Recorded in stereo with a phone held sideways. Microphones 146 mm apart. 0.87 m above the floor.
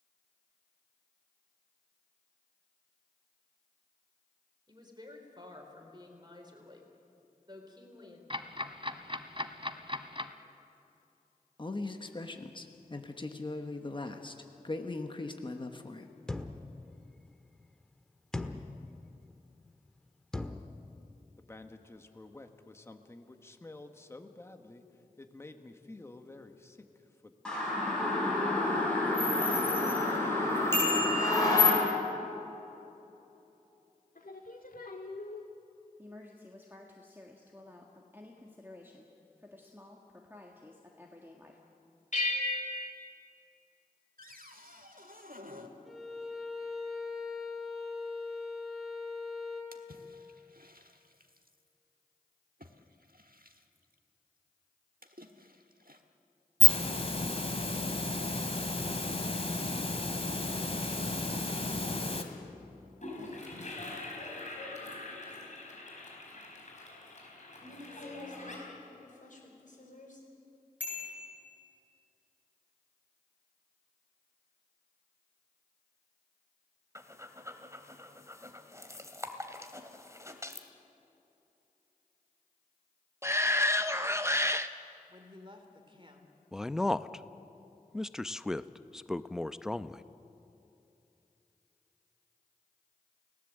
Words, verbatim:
He was very far from being miserly, though keenly in- All these expressions, and particularly the last, greatly increased my love for him. The bandages were wet with something which smelled so badly it made me feel very sick for... The emergency was far too serious to allow of any consideration for the small proprieties of everyday life. When he left the camp... Why not? Mister Swift spoke more strongly.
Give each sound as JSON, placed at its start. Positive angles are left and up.
{"t": 4.7, "sound": "a woman speaking", "side_deg": -30, "distance_m": 4.0}
{"t": 8.3, "sound": "ticking", "side_deg": -35, "distance_m": 1.0}
{"t": 11.6, "sound": "a man speaking", "side_deg": 35, "distance_m": 1.2}
{"t": 16.3, "sound": "a thud", "side_deg": 5, "distance_m": 1.2}
{"t": 21.4, "sound": "a man speaking", "side_deg": 15, "distance_m": 1.4}
{"t": 27.4, "sound": "a siren", "side_deg": 5, "distance_m": 9.0}
{"t": 30.7, "sound": "a bicycle bell", "side_deg": 15, "distance_m": 8.0}
{"t": 34.1, "sound": "singing", "side_deg": 70, "distance_m": 2.0}
{"t": 36.0, "sound": "a woman speaking", "side_deg": -15, "distance_m": 1.7}
{"t": 42.1, "sound": "a bell", "side_deg": 55, "distance_m": 3.0}
{"t": 44.2, "sound": "a cupboard door", "side_deg": -70, "distance_m": 2.0}
{"t": 45.9, "sound": "a violin", "side_deg": 0, "distance_m": 5.0}
{"t": 49.7, "sound": "a splash", "side_deg": -80, "distance_m": 1.3}
{"t": 56.6, "sound": "a hiss", "side_deg": 40, "distance_m": 1.8}
{"t": 63.0, "sound": "a toilet flushing", "side_deg": 55, "distance_m": 5.0}
{"t": 67.6, "sound": "a woman speaking", "side_deg": 60, "distance_m": 5.0}
{"t": 70.8, "sound": "a bicycle bell", "side_deg": -10, "distance_m": 8.0}
{"t": 77.0, "sound": "breathing", "side_deg": -20, "distance_m": 1.5}
{"t": 83.2, "sound": "a shout", "side_deg": -20, "distance_m": 0.5}
{"t": 85.1, "sound": "a woman speaking", "side_deg": -35, "distance_m": 2.5}
{"t": 86.5, "sound": "a man speaking", "side_deg": -5, "distance_m": 0.6}